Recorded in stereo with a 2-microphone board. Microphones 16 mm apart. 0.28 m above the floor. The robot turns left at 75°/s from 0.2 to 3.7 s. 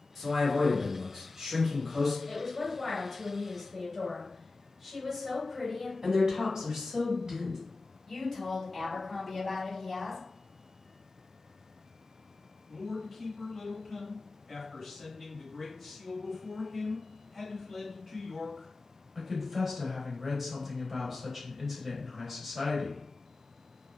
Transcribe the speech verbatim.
So I avoided their looks, shrinking close. It was worthwhile to amuse Theodora. She was so pretty and... And their tops are so dense. You told Abercrombie about it, he asked? Lord Keeper Littleton, after sending the Great Seal before him, had fled to York. I confess to having read something about such an incident in high society.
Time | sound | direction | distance
0.1 | a man speaking | 20° right | 1.3 m
2.3 | a woman speaking | 90° left | 1.1 m
6.0 | a woman speaking | 35° right (ahead or behind) | 1.2 m
8.1 | a woman speaking | 35° left (ahead or behind) | 1.8 m
12.7 | a man speaking | 10° right (ahead or behind) | 1.5 m
19.1 | a woman speaking | 15° right (ahead or behind) | 0.9 m